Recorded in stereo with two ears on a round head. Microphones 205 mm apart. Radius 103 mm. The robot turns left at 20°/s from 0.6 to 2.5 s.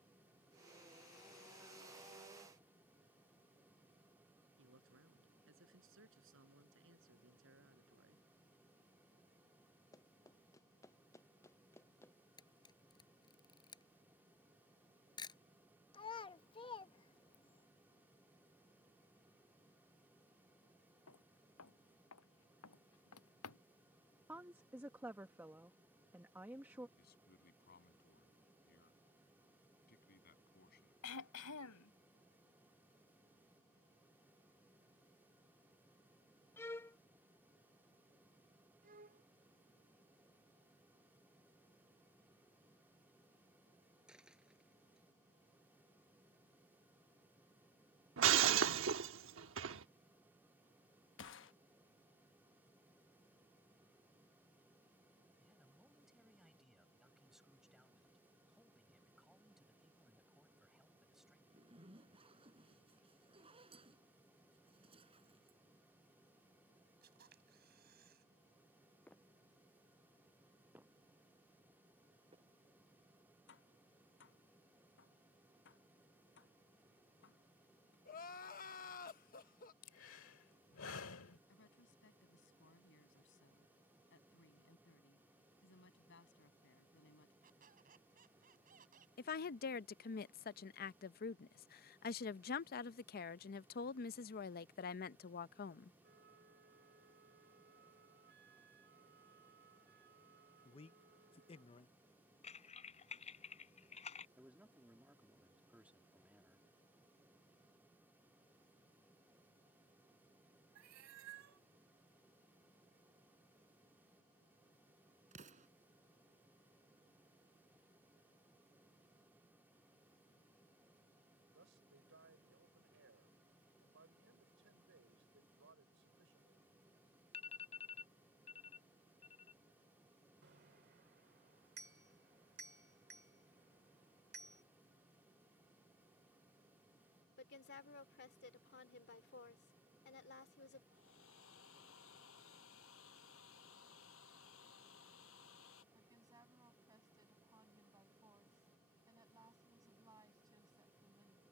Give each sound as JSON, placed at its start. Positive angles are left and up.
{"t": 4.6, "sound": "a man speaking", "side_deg": -65}
{"t": 9.9, "sound": "running footsteps", "side_deg": 15}
{"t": 12.4, "sound": "a camera shutter", "side_deg": 20}
{"t": 15.9, "sound": "a child speaking", "side_deg": 25}
{"t": 21.1, "sound": "footsteps", "side_deg": 70}
{"t": 24.3, "sound": "a woman speaking", "side_deg": -10}
{"t": 27.0, "sound": "a man speaking", "side_deg": 50}
{"t": 31.0, "sound": "throat clearing", "side_deg": 80}
{"t": 36.6, "sound": "a violin", "side_deg": 15}
{"t": 38.8, "sound": "a violin", "side_deg": -40}
{"t": 44.1, "sound": "a dropped coin", "side_deg": -5}
{"t": 48.2, "sound": "breaking glass", "side_deg": -65}
{"t": 51.2, "sound": "a gunshot", "side_deg": 60}
{"t": 55.4, "sound": "a man speaking", "side_deg": 0}
{"t": 61.5, "sound": "a zipper", "side_deg": -25}
{"t": 67.0, "sound": "a camera shutter", "side_deg": -45}
{"t": 69.1, "sound": "footsteps", "side_deg": 5}
{"t": 73.5, "sound": "tapping", "side_deg": 60}
{"t": 78.0, "sound": "crying", "side_deg": 40}
{"t": 79.8, "sound": "breathing", "side_deg": 70}
{"t": 81.5, "sound": "a woman speaking", "side_deg": 60}
{"t": 87.4, "sound": "a squeak", "side_deg": -40}
{"t": 89.2, "sound": "a woman speaking", "side_deg": 45}
{"t": 96.0, "sound": "a flute", "side_deg": -50}
{"t": 100.7, "sound": "a man speaking", "side_deg": 25}
{"t": 102.4, "sound": "typing on a keyboard", "side_deg": 30}
{"t": 104.4, "sound": "a man speaking", "side_deg": -5}
{"t": 110.8, "sound": "a cat meowing", "side_deg": -70}
{"t": 115.3, "sound": "an explosion", "side_deg": -35}
{"t": 121.5, "sound": "a man speaking", "side_deg": -60}
{"t": 127.3, "sound": "an alarm", "side_deg": 30}
{"t": 130.4, "sound": "a bicycle bell", "side_deg": -50}
{"t": 137.4, "sound": "a woman speaking", "side_deg": 50}
{"t": 140.9, "sound": "a hair dryer", "side_deg": 70}
{"t": 145.9, "sound": "a woman speaking", "side_deg": -15}